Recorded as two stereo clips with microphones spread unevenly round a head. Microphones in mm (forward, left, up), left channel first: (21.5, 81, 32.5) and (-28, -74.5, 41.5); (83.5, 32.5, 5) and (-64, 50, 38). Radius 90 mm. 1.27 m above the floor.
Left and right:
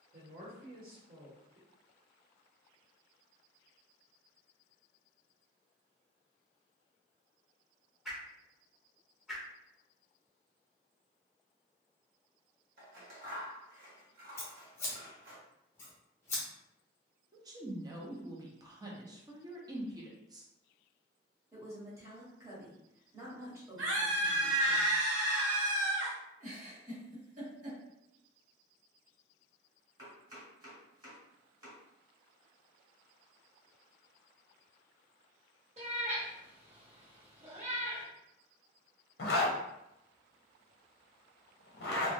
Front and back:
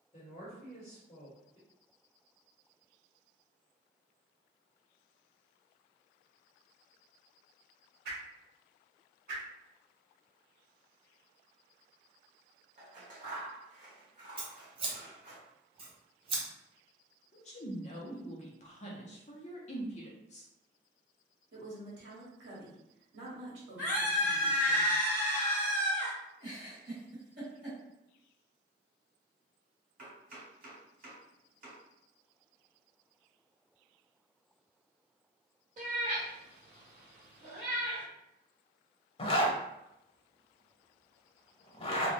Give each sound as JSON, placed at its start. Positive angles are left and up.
{"t": 0.1, "sound": "a woman speaking", "azimuth_deg": -65, "distance_m": 1.4}
{"t": 8.1, "sound": "a whoosh", "azimuth_deg": 165, "distance_m": 1.4}
{"t": 12.8, "sound": "scissors", "azimuth_deg": -140, "distance_m": 1.2}
{"t": 14.4, "sound": "scissors", "azimuth_deg": 145, "distance_m": 0.8}
{"t": 17.3, "sound": "a woman speaking", "azimuth_deg": -40, "distance_m": 0.8}
{"t": 21.5, "sound": "a woman speaking", "azimuth_deg": 180, "distance_m": 1.6}
{"t": 23.8, "sound": "a scream", "azimuth_deg": -100, "distance_m": 0.8}
{"t": 26.4, "sound": "a giggle", "azimuth_deg": -150, "distance_m": 1.8}
{"t": 30.0, "sound": "chopping", "azimuth_deg": -165, "distance_m": 1.9}
{"t": 35.8, "sound": "a cat meowing", "azimuth_deg": -155, "distance_m": 1.0}
{"t": 39.2, "sound": "a zipper", "azimuth_deg": 50, "distance_m": 0.7}